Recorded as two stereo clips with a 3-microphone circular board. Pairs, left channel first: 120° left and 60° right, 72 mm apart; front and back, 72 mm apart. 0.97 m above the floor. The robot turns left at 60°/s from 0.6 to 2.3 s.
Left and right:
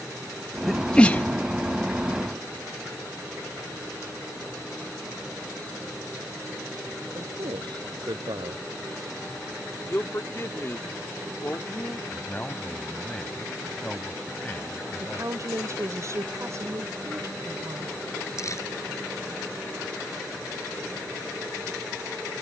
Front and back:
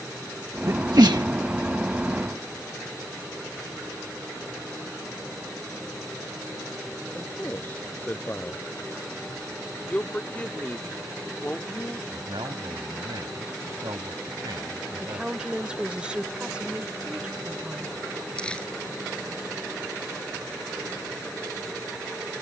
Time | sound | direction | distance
0.7 | a sneeze | 150° right | ?
7.2 | a man speaking | 65° right | ?
9.9 | a woman speaking | 65° left | ?
12.1 | a man speaking | 170° right | ?
15.0 | a woman speaking | 105° right | ?
18.4 | crumpling | 75° left | ?